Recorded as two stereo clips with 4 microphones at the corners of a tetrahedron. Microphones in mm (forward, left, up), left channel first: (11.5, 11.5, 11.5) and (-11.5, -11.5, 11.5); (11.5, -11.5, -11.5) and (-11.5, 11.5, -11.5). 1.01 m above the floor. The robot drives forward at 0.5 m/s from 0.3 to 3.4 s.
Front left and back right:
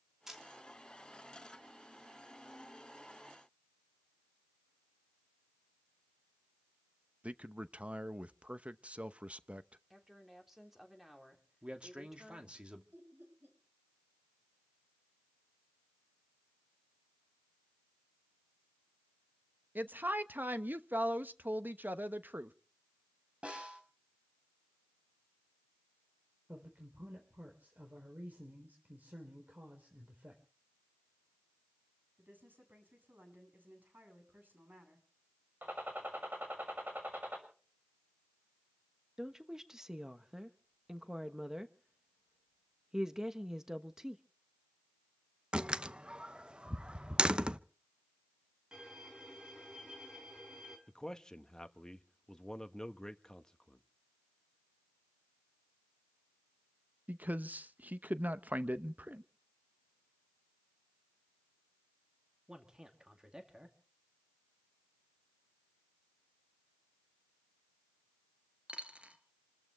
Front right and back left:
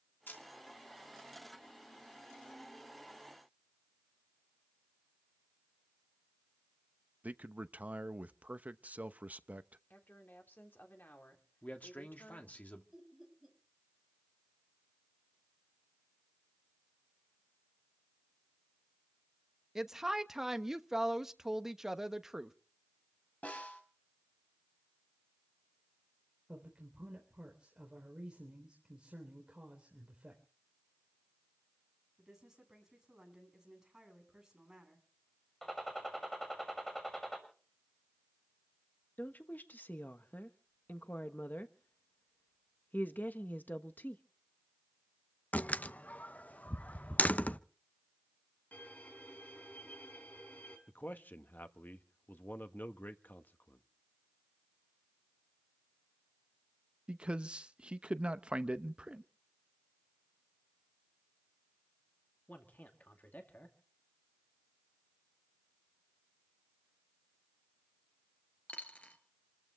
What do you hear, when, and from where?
0.3 s a camera shutter: 60° right, 3 m
7.2 s a man speaking: 175° left, 0.8 m
9.9 s a woman speaking: 55° right, 3.5 m
11.6 s a man speaking: 85° right, 2.5 m
12.9 s laughter: 140° right, 7.5 m
19.8 s a woman speaking: 145° right, 1.0 m
23.4 s a snare drum: 85° right, 5 m
26.5 s a man speaking: 160° right, 3.5 m
32.2 s a woman speaking: 150° right, 8.5 m
35.6 s a gunshot: 125° right, 6 m
39.2 s a woman speaking: 65° right, 1.2 m
45.5 s a door slam: 80° right, 0.5 m
48.7 s a violin: 75° right, 4 m
50.9 s a man speaking: 30° right, 1.3 m
57.1 s a man speaking: 165° right, 0.8 m
62.5 s a man speaking: 70° right, 2.5 m
68.7 s a dropped coin: 90° right, 2.5 m